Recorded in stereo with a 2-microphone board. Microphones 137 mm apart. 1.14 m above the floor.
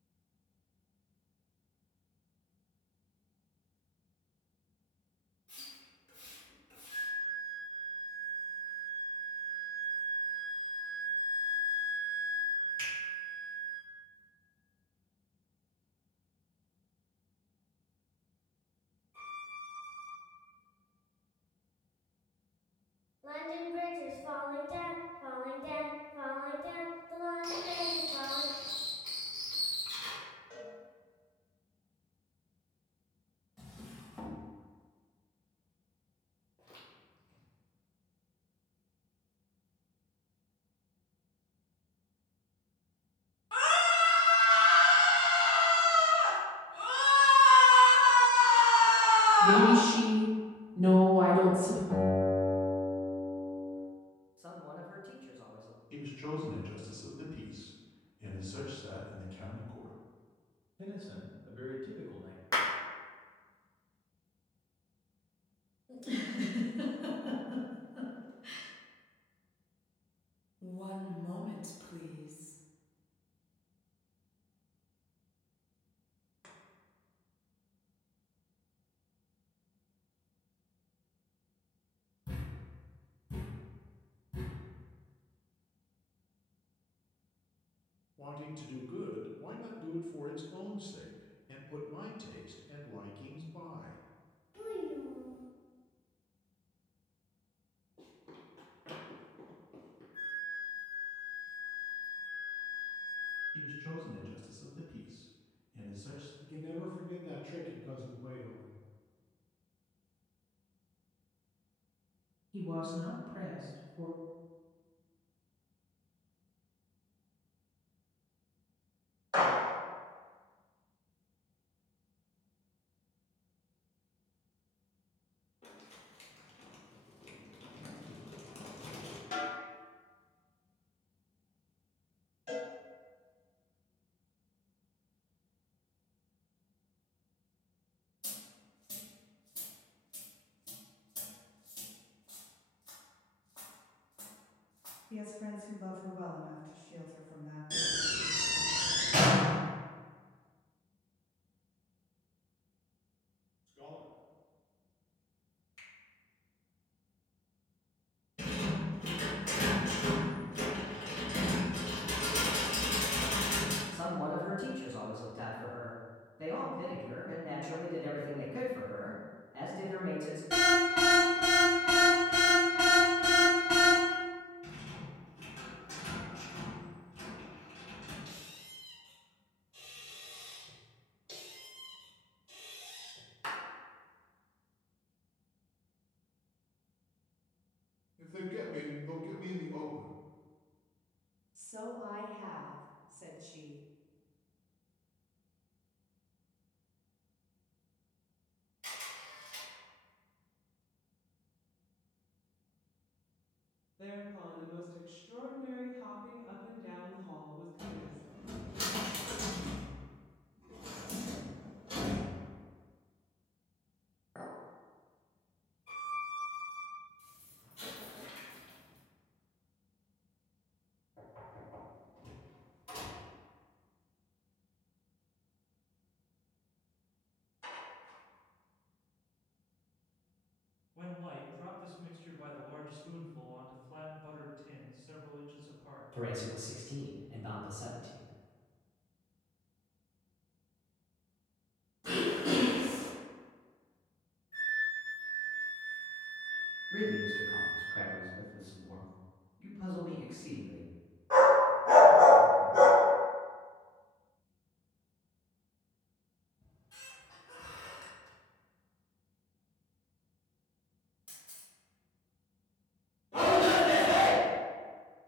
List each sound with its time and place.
5.5 s a splash: 35° left (ahead or behind), 1.8 m
6.9 s a flute: 45° left (ahead or behind), 1.7 m
12.8 s a finger snap: 40° right (ahead or behind), 1.4 m
19.1 s a violin: 15° right (ahead or behind), 0.9 m
23.2 s singing: 25° right (ahead or behind), 0.7 m
27.4 s cutlery clinking: 30° right (ahead or behind), 0.8 m
30.5 s a cowbell: 35° left (ahead or behind), 1.8 m
33.6 s a drawer: centre (ahead or behind), 0.6 m
36.6 s footsteps: 20° left (ahead or behind), 1.2 m
43.5 s a scream: 35° left (ahead or behind), 0.8 m
49.4 s a woman speaking: 40° right (ahead or behind), 1.2 m
51.9 s a guitar: 10° right (ahead or behind), 0.7 m
54.4 s a man speaking: 10° right (ahead or behind), 0.6 m
55.9 s a man speaking: 75° left (ahead or behind), 1.6 m
60.8 s a man speaking: 40° right (ahead or behind), 0.9 m
62.5 s a clap: 25° left (ahead or behind), 0.9 m
65.9 s a giggle: centre (ahead or behind), 0.8 m
70.6 s a woman speaking: 45° left (ahead or behind), 0.5 m
76.4 s chopping: 5° right (ahead or behind), 0.7 m
82.3 s a thud: 35° left (ahead or behind), 1.1 m
88.2 s a man speaking: 35° left (ahead or behind), 0.5 m
94.5 s a child speaking: 15° left (ahead or behind), 1.4 m
98.0 s running footsteps: 40° right (ahead or behind), 1.6 m; by 100.0 s 25° left (ahead or behind), 1.3 m
100.1 s a flute: 35° left (ahead or behind), 0.8 m
103.5 s a man speaking: 55° right (ahead or behind), 1.5 m
106.4 s a man speaking: 40° left (ahead or behind), 0.5 m
112.5 s a woman speaking: 35° right (ahead or behind), 0.9 m
119.3 s a gunshot: 30° right (ahead or behind), 0.9 m
125.6 s crumpling: 50° left (ahead or behind), 0.6 m
129.3 s a snare drum: 80° left, 0.6 m
132.5 s a cowbell: 60° right (ahead or behind), 1.5 m
138.2 s a dropped coin: 30° left (ahead or behind), 0.9 m
145.1 s a woman speaking: 75° left (ahead or behind), 1.7 m
147.7 s a door slam: 70° right (ahead or behind), 0.6 m
153.7 s a man speaking: 65° left (ahead or behind), 1.5 m
155.8 s a finger snap: 25° left (ahead or behind), 1.4 m
158.4 s a rattle: 70° left (ahead or behind), 1.0 m
163.9 s a man speaking: 30° right (ahead or behind), 1.2 m
170.5 s an alarm: centre (ahead or behind), 1.4 m
174.6 s a rattle: 55° left (ahead or behind), 1.0 m
178.2 s a squeak: 40° right (ahead or behind), 1.1 m
183.4 s a clap: 55° right (ahead or behind), 1.2 m
188.2 s a man speaking: 80° left, 1.6 m
191.6 s a woman speaking: 65° right (ahead or behind), 0.5 m
198.8 s a camera shutter: 70° right (ahead or behind), 1.2 m
204.0 s a woman speaking: 35° left (ahead or behind), 0.6 m
207.8 s a cupboard door: 40° right (ahead or behind), 0.9 m
214.3 s a clink: 10° left (ahead or behind), 0.5 m
215.9 s a violin: 40° left (ahead or behind), 1.8 m
217.2 s an explosion: 50° left (ahead or behind), 1.0 m
221.2 s knocking: 40° left (ahead or behind), 1.7 m
227.6 s dishes clattering: 20° left (ahead or behind), 1.6 m
230.9 s a man speaking: 80° left, 1.3 m
236.1 s a man speaking: 55° right (ahead or behind), 1.1 m
242.0 s throat clearing: 30° right (ahead or behind), 1.0 m
244.5 s a flute: 35° left (ahead or behind), 1.3 m
246.9 s a man speaking: 50° left (ahead or behind), 1.8 m
251.3 s a dog barking: 35° right (ahead or behind), 1.5 m
256.6 s a squeak: 25° left (ahead or behind), 0.6 m
261.3 s a camera shutter: 10° right (ahead or behind), 0.9 m
263.3 s a shout: 50° left (ahead or behind), 1.7 m